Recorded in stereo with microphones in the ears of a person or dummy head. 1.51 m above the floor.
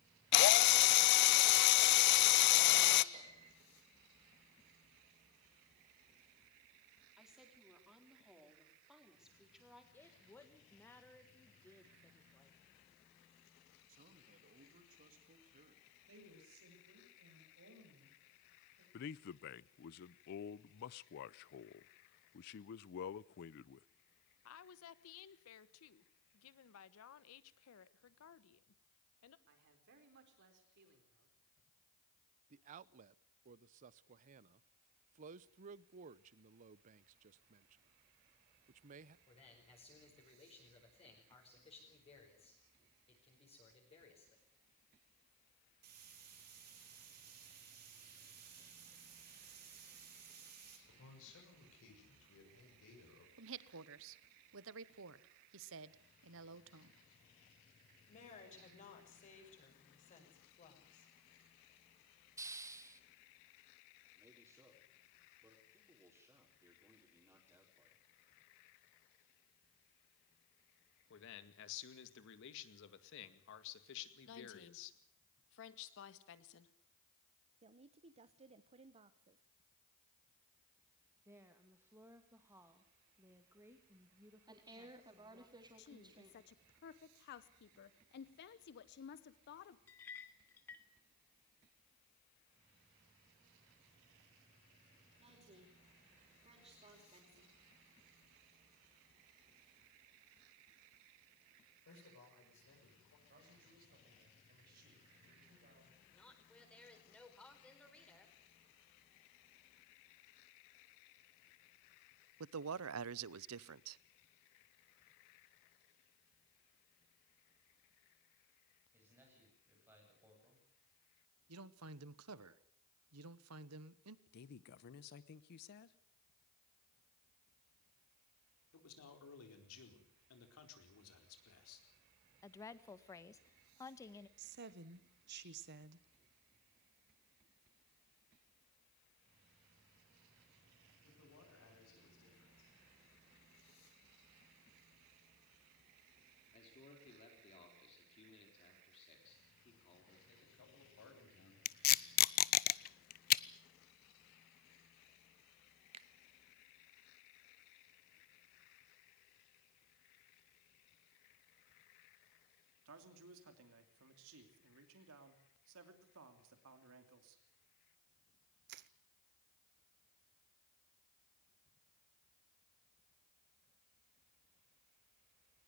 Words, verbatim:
I said you were on the whole the finest preacher I... It wouldn't matter if you did, said his wife. Some had over-trustful character. They were sacred and ornament. Beneath the bank was an old musquash hole, which she was well acquainted with. I was at the inn fair, too, given by John H. Parrott, her guardian. And I have very much less feeling of. The outlet, or the Susquehanna, flows through a gorge in the low banks just mentioned, which may have... For then, as soon as the relations of a thing are sufficiently various, it can be sorted variously. On several occasions, we have had data of... From headquarters, with a report, he said in a low tone. Marriage had not saved her from the sense of flux. Maybe so. But if people will shop, they're going to be knocked out by it. For then, as soon as the relations of a thing are sufficiently nineteen. Various... French spiced venison. They'll need to be dusted and put in boxes. There, on the floor of the hall, lay a great and beautiful... An air of artificial constraint. She is such a perfect housekeeper, and fancy what she must have thought of... nineteen. French spiced venison. First of all, I discovered doesn't choose the hand and the sheep. Not where there is no heart in the reader. With the water adders, it was different. It is not you, replied the corporal. You don't find them clever. You don't find them in... Daily governess, I think you said? It was now early in June, and the country was at its best. A dreadful phrase, haunting in... Seven, she said. As Dorothy left the office a few minutes after six, he called her to take a couple of bargains on. Tarzan drew his hunting knife from its sheath and, reaching down, severed the thongs that bound her ankles.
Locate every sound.
0.3 s a drill: 60° left (ahead or behind), 0.8 m
3.1 s a piano: 35° right (ahead or behind), 2.5 m
7.2 s a woman speaking: 5° right (ahead or behind), 4 m
9.9 s a woman speaking: 10° left (ahead or behind), 1.5 m
13.9 s a man speaking: 45° right (ahead or behind), 3 m
16.1 s a woman speaking: 75° right (ahead or behind), 8 m
18.9 s a man speaking: 50° left (ahead or behind), 0.6 m
24.4 s a woman speaking: 80° left, 1.3 m
29.5 s a man speaking: 65° right (ahead or behind), 4.5 m
32.5 s a man speaking: 35° right (ahead or behind), 0.6 m
39.3 s a man speaking: 30° left (ahead or behind), 5 m
45.8 s frying: 55° right (ahead or behind), 5.5 m
50.9 s a man speaking: 75° left (ahead or behind), 7 m
53.4 s a woman speaking: 70° right (ahead or behind), 1.1 m
58.1 s a woman speaking: 40° left (ahead or behind), 6.5 m
62.4 s a hiss: 15° right (ahead or behind), 0.5 m
64.2 s a man speaking: 10° right (ahead or behind), 4 m
71.1 s a man speaking: 65° left (ahead or behind), 2 m
74.3 s a woman speaking: 70° left (ahead or behind), 1.9 m
77.6 s a woman speaking: 35° right (ahead or behind), 1.0 m
81.2 s a woman speaking: 15° right (ahead or behind), 1.7 m
84.5 s a woman speaking: 20° right (ahead or behind), 4 m
85.8 s a woman speaking: 60° left (ahead or behind), 1.1 m
89.9 s a clink: 10° left (ahead or behind), 0.9 m
95.2 s a woman speaking: 35° right (ahead or behind), 4.5 m
101.8 s a man speaking: 75° left (ahead or behind), 7 m
103.3 s a man speaking: 50° right (ahead or behind), 9 m
106.1 s a woman speaking: 5° left (ahead or behind), 4.5 m
112.4 s a man speaking: 80° right, 0.7 m
118.9 s a man speaking: 10° right (ahead or behind), 10 m
121.5 s a man speaking: 80° right, 1.2 m
124.3 s a woman speaking: 55° left (ahead or behind), 0.9 m
128.7 s a man speaking: 85° left, 4.5 m
132.4 s a woman speaking: 20° left (ahead or behind), 1.2 m
134.4 s a woman speaking: 60° right (ahead or behind), 1.3 m
141.0 s a man speaking: 85° left, 9 m
146.5 s a man speaking: 35° left (ahead or behind), 4 m
150.3 s a man speaking: 85° left, 9 m
151.7 s tape being pulled: 45° left (ahead or behind), 0.5 m
155.9 s a finger snap: 35° right (ahead or behind), 1.2 m
162.8 s a man speaking: 75° right (ahead or behind), 2.5 m
168.7 s crushing: 55° right (ahead or behind), 0.6 m